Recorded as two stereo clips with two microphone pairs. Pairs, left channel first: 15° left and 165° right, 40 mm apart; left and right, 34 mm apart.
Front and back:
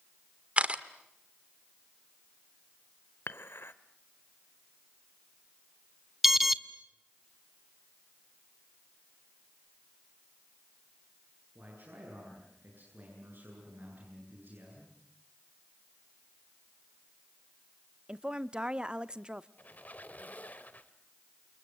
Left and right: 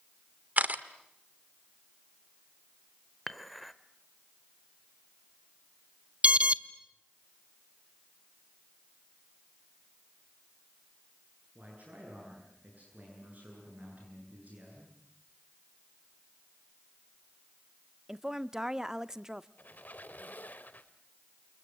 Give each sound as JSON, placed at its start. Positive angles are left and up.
{"t": 0.6, "sound": "a camera shutter", "azimuth_deg": -110, "distance_m": 1.1}
{"t": 3.3, "sound": "dishes clattering", "azimuth_deg": 5, "distance_m": 1.1}
{"t": 6.2, "sound": "an alarm", "azimuth_deg": -85, "distance_m": 0.9}
{"t": 11.6, "sound": "a man speaking", "azimuth_deg": -125, "distance_m": 9.0}
{"t": 18.1, "sound": "a woman speaking", "azimuth_deg": -135, "distance_m": 0.6}
{"t": 19.6, "sound": "a squeak", "azimuth_deg": 60, "distance_m": 1.4}